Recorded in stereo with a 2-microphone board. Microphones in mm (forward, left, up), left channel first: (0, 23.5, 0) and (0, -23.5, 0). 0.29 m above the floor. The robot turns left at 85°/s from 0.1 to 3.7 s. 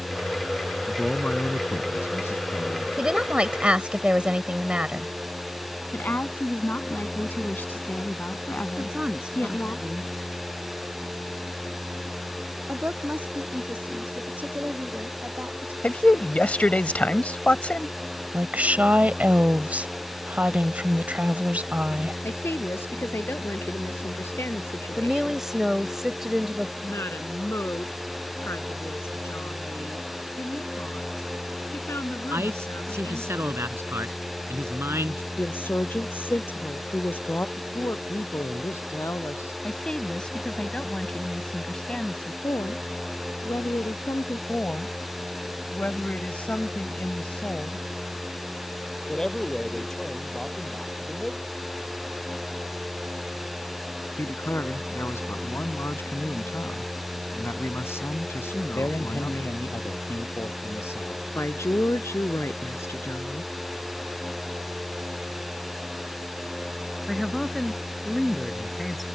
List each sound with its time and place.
0.9 s a man speaking: 175° right; by 2.9 s 15° left
3.0 s a woman speaking: 15° right (ahead or behind); by 5.1 s 25° right (ahead or behind)
5.9 s a woman speaking: 40° left (ahead or behind)
8.8 s a woman speaking: 20° right (ahead or behind)
12.7 s a woman speaking: 30° right (ahead or behind)
15.8 s a man speaking: 30° left (ahead or behind)
18.3 s a woman speaking: 35° right (ahead or behind)
22.2 s a woman speaking: 55° left (ahead or behind)
25.0 s a woman speaking: 10° right (ahead or behind)
26.8 s a woman speaking: 70° left (ahead or behind)
32.3 s a man speaking: 70° right (ahead or behind)
35.4 s a woman speaking: 45° left (ahead or behind)
37.6 s a man speaking: 75° left (ahead or behind)
39.6 s a woman speaking: 20° left (ahead or behind)
42.4 s a woman speaking: 80° left
44.5 s a woman speaking: 35° left (ahead or behind)
49.1 s a man speaking: 15° left (ahead or behind)
54.2 s a man speaking: 65° left (ahead or behind)
58.7 s a man speaking: 60° left (ahead or behind)
61.4 s a woman speaking: 70° left (ahead or behind)
67.1 s a man speaking: 5° left (ahead or behind)